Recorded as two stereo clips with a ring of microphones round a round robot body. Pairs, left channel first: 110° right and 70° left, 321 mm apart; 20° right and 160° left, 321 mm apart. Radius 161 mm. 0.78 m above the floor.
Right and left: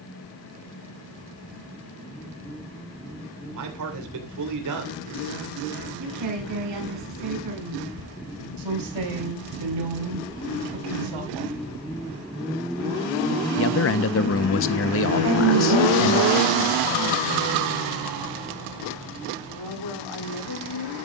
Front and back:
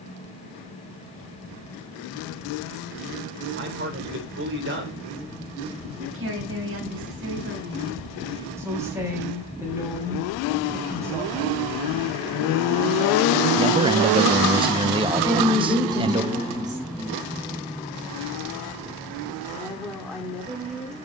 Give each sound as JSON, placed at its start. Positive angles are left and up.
{"t": 3.5, "sound": "a man speaking", "azimuth_deg": 100, "distance_m": 3.0}
{"t": 6.0, "sound": "a woman speaking", "azimuth_deg": 105, "distance_m": 7.0}
{"t": 8.6, "sound": "a woman speaking", "azimuth_deg": 75, "distance_m": 6.5}
{"t": 13.6, "sound": "a man speaking", "azimuth_deg": -135, "distance_m": 0.7}
{"t": 15.2, "sound": "a woman speaking", "azimuth_deg": 80, "distance_m": 3.0}
{"t": 19.5, "sound": "a woman speaking", "azimuth_deg": -110, "distance_m": 2.5}